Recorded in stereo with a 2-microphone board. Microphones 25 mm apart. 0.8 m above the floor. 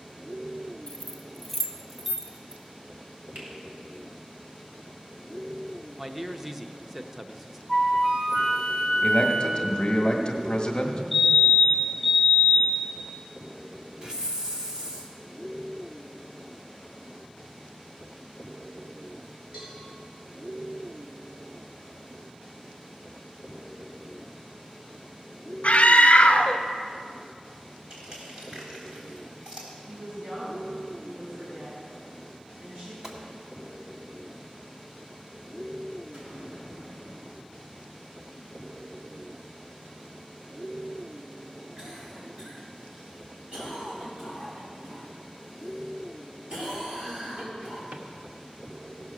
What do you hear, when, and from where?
0.9 s keys jangling: 20° left (ahead or behind), 1.0 m; by 2.6 s 25° right (ahead or behind), 1.4 m
3.4 s a finger snap: 80° right, 3 m
6.0 s a man speaking: 10° right (ahead or behind), 0.6 m
7.7 s a flute: 35° right (ahead or behind), 2 m
9.0 s a man speaking: 35° left (ahead or behind), 1.3 m
11.1 s a fire alarm: centre (ahead or behind), 1.4 m
14.0 s a hiss: 30° right (ahead or behind), 1.6 m
19.5 s a cowbell: 70° right (ahead or behind), 4 m
25.6 s a scream: 60° left (ahead or behind), 0.8 m
27.9 s crushing: 40° right (ahead or behind), 3 m
29.9 s a woman speaking: 55° right (ahead or behind), 5 m
33.0 s a gunshot: 25° right (ahead or behind), 1.8 m
36.1 s an explosion: 90° right, 3.5 m
41.8 s a cough: 50° right (ahead or behind), 5 m
47.9 s a drawer: 80° right, 1.2 m